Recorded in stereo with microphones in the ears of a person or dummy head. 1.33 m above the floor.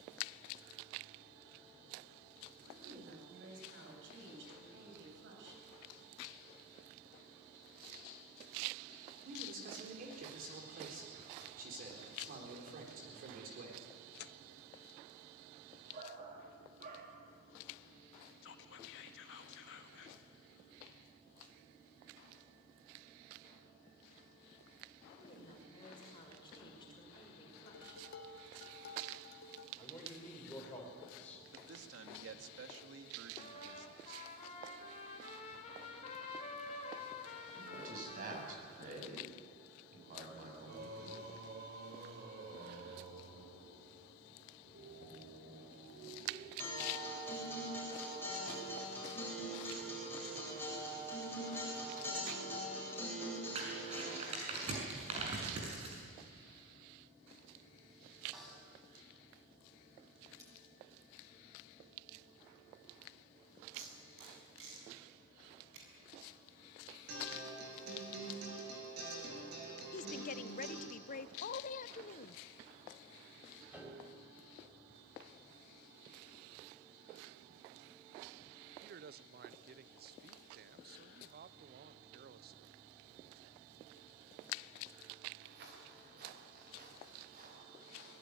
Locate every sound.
2.6 s a woman speaking: 75° right (ahead or behind), 7.5 m
9.2 s a man speaking: 50° right (ahead or behind), 4.5 m
14.2 s tearing paper: 60° left (ahead or behind), 0.7 m
15.9 s a shout: 50° right (ahead or behind), 3.5 m
18.4 s whispering: 70° left (ahead or behind), 1.5 m
25.0 s a woman speaking: 25° left (ahead or behind), 6 m
27.7 s dishes clattering: 60° left (ahead or behind), 1.5 m
29.8 s a man speaking: 5° left (ahead or behind), 5 m
31.5 s a man speaking: 80° right, 2 m
33.4 s a trumpet: 40° left (ahead or behind), 3 m
37.5 s a man speaking: 50° right (ahead or behind), 8.5 m
40.7 s singing: 60° right (ahead or behind), 4 m
46.6 s a guitar: 10° left (ahead or behind), 8 m
53.5 s crumpling: 35° right (ahead or behind), 5.5 m
58.3 s a snare drum: centre (ahead or behind), 6 m
60.4 s scissors: 20° right (ahead or behind), 10 m
63.7 s tape being pulled: 85° right, 8 m
67.1 s a guitar: 60° right (ahead or behind), 6 m
69.9 s a woman speaking: 45° left (ahead or behind), 0.8 m
73.7 s a piano: 10° right (ahead or behind), 6 m
78.8 s a man speaking: 50° right (ahead or behind), 0.8 m
85.4 s footsteps: 65° right (ahead or behind), 5.5 m; by 88.1 s 50° right (ahead or behind), 9 m